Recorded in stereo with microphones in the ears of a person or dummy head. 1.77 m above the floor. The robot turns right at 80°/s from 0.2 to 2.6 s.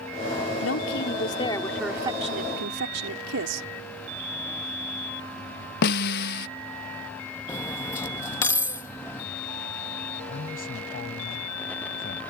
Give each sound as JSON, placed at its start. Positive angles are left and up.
{"t": 0.6, "sound": "a woman speaking", "azimuth_deg": 85}
{"t": 5.8, "sound": "a snare drum", "side_deg": 45}
{"t": 7.5, "sound": "cutlery clinking", "side_deg": 15}
{"t": 10.3, "sound": "a man speaking", "side_deg": 50}